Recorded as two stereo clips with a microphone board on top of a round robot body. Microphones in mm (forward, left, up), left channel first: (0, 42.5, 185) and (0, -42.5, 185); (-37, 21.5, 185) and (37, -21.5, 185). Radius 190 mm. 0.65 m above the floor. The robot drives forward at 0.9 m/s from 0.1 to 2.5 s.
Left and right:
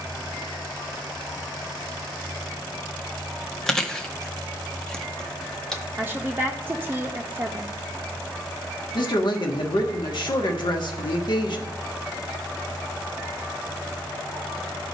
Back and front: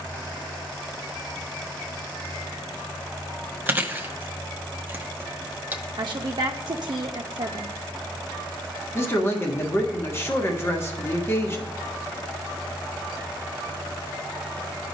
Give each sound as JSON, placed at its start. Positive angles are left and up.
{"t": 3.7, "sound": "chewing", "azimuth_deg": 10, "distance_m": 1.0}
{"t": 6.0, "sound": "a woman speaking", "azimuth_deg": -25, "distance_m": 0.8}
{"t": 8.9, "sound": "a man speaking", "azimuth_deg": 95, "distance_m": 1.5}